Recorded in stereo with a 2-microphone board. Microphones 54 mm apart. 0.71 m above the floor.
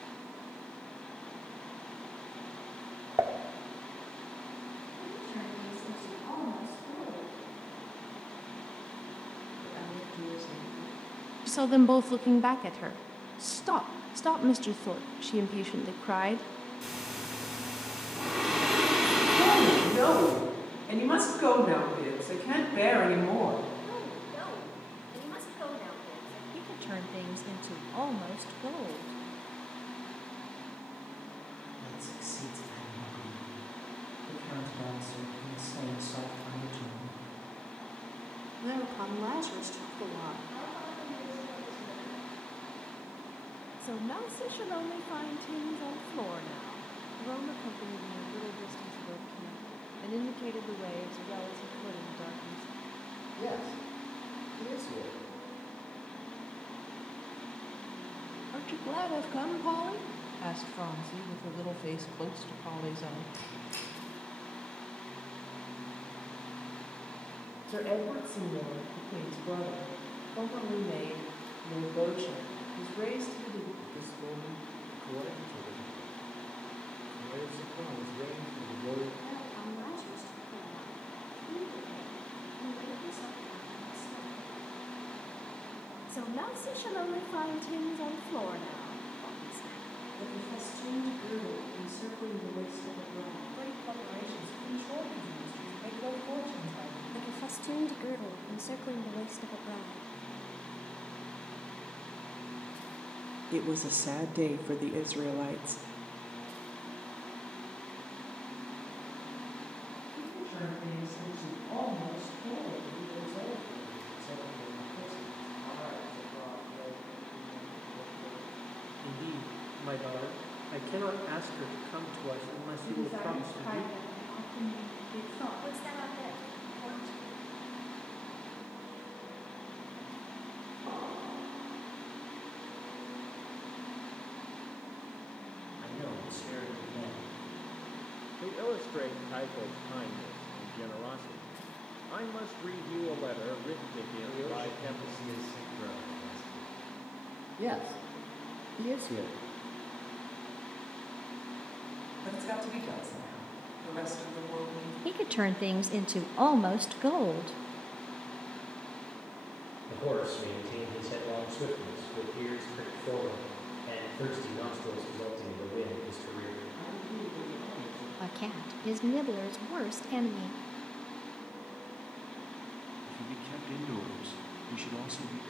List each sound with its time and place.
3.2 s dishes clattering: 70° right (ahead or behind), 0.8 m
5.0 s a woman speaking: 60° left (ahead or behind), 7 m
9.6 s a woman speaking: 80° left, 5 m
11.5 s a woman speaking: 5° left (ahead or behind), 0.5 m
16.8 s breathing: centre (ahead or behind), 5.5 m
19.3 s a woman speaking: 40° left (ahead or behind), 5 m
23.8 s a woman speaking: 30° left (ahead or behind), 2.5 m
26.5 s a woman speaking: 40° right (ahead or behind), 0.9 m
31.8 s a woman speaking: 55° left (ahead or behind), 3.5 m
38.6 s a woman speaking: 70° right (ahead or behind), 1.7 m
40.5 s a woman speaking: centre (ahead or behind), 4.5 m
43.8 s a woman speaking: 35° left (ahead or behind), 0.6 m
47.2 s a woman speaking: 20° left (ahead or behind), 0.7 m
53.4 s a man speaking: 70° left (ahead or behind), 3 m
58.5 s a woman speaking: 20° left (ahead or behind), 0.8 m
63.3 s a squeak: 70° left (ahead or behind), 9 m
67.7 s a woman speaking: 25° left (ahead or behind), 3 m
73.8 s a man speaking: 45° right (ahead or behind), 2 m
79.2 s a woman speaking: 60° left (ahead or behind), 1.5 m
86.1 s a woman speaking: 40° left (ahead or behind), 1.3 m
90.2 s a woman speaking: 55° left (ahead or behind), 7 m
93.5 s a woman speaking: 35° right (ahead or behind), 3.5 m
97.1 s a woman speaking: 50° left (ahead or behind), 0.8 m
103.5 s a woman speaking: 35° right (ahead or behind), 0.8 m
110.1 s a woman speaking: 75° left (ahead or behind), 5.5 m
112.8 s a man speaking: 70° left (ahead or behind), 4.5 m
115.6 s a woman speaking: 75° left (ahead or behind), 6 m
119.0 s a woman speaking: 55° right (ahead or behind), 1.5 m
122.8 s a woman speaking: 50° left (ahead or behind), 1.7 m
125.6 s a woman speaking: centre (ahead or behind), 3.5 m
130.9 s an explosion: 70° right (ahead or behind), 1.7 m
135.8 s a man speaking: 40° left (ahead or behind), 4 m
138.4 s a man speaking: 20° left (ahead or behind), 0.6 m
144.2 s a man speaking: 25° left (ahead or behind), 2.5 m
147.6 s a man speaking: 40° right (ahead or behind), 1.2 m
152.2 s a woman speaking: centre (ahead or behind), 5 m
155.1 s a woman speaking: 25° right (ahead or behind), 0.5 m
159.9 s a man speaking: 75° left (ahead or behind), 2.5 m
166.8 s a man speaking: 60° left (ahead or behind), 8 m
168.2 s a woman speaking: 10° right (ahead or behind), 0.6 m
173.1 s a man speaking: 25° right (ahead or behind), 1.5 m